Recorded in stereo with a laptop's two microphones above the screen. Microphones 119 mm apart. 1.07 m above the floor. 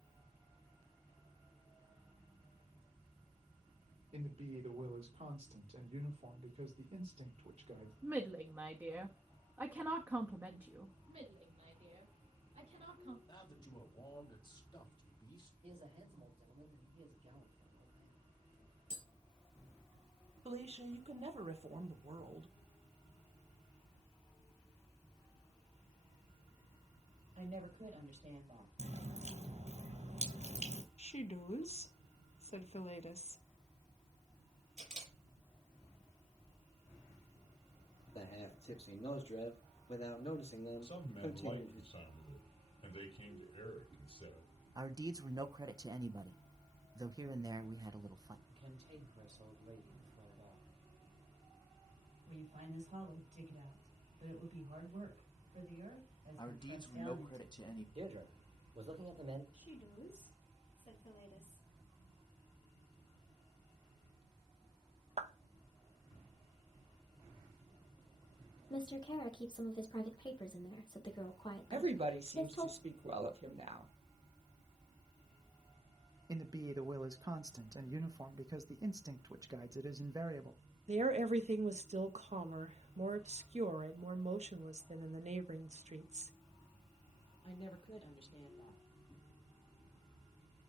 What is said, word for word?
In the bee, the will is constant and uniform because the instinct which guides... Middling, my dear. I cannot compliment you. Middling, my dear. I cannot compliment you. Now that you are warmed and stuffed, you beast. He is a handsome old gentleman, and he is a gallant young man. Felicia, you can never reform the world. I never could understand that. She does, said Philetus. The half-tipsy Nozdrev, without noticing them, some men liked the sound of it, and they came to Eric and said, Our deeds were no credit to anybody, though here and there we had a little fight. Can take this old lady for a while. When you find this hollow, dig it out, but it would be hard work. For the earth, as our deeds were no credit to any. Deirdre was looking at the men. She does, said Philetus. Mister Kara keeps some of his private papers in there, said the girl quietly. Everybody seems to speak well of him now. In the bee, the will is constant and uniform because the instinct which guides it is invariable. There everything was still calmer, more obscure and more motionless than in the neighboring streets. I never could understand that.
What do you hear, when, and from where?
4.1 s a man speaking: 75° right (ahead or behind), 3 m
8.0 s a woman speaking: 20° right (ahead or behind), 1.2 m
11.1 s a woman speaking: 65° right (ahead or behind), 3.5 m
13.3 s a man speaking: 35° left (ahead or behind), 2 m
15.6 s a man speaking: 70° right (ahead or behind), 3 m
18.9 s tapping: 65° right (ahead or behind), 3.5 m
20.4 s a woman speaking: 55° right (ahead or behind), 1.2 m
27.4 s a woman speaking: 80° right, 4.5 m
28.8 s dripping: 70° right (ahead or behind), 3 m
31.0 s a woman speaking: 55° left (ahead or behind), 0.8 m
34.8 s a camera shutter: 75° right (ahead or behind), 4.5 m
38.1 s a man speaking: 55° left (ahead or behind), 1.9 m
40.8 s a man speaking: 50° left (ahead or behind), 3 m
44.8 s a man speaking: 30° right (ahead or behind), 0.5 m
48.5 s a woman speaking: 65° right (ahead or behind), 2.5 m
52.3 s a woman speaking: 85° right, 5 m
56.4 s a man speaking: 35° left (ahead or behind), 0.9 m
58.0 s a man speaking: 55° right (ahead or behind), 2 m
59.5 s a woman speaking: 65° left (ahead or behind), 2.5 m
65.2 s a clap: 65° right (ahead or behind), 0.8 m
68.7 s a woman speaking: 35° left (ahead or behind), 1.1 m
71.7 s a woman speaking: 55° right (ahead or behind), 0.9 m
76.3 s a man speaking: 30° right (ahead or behind), 0.7 m
80.9 s a woman speaking: 65° right (ahead or behind), 0.9 m
87.4 s a woman speaking: 50° left (ahead or behind), 1.4 m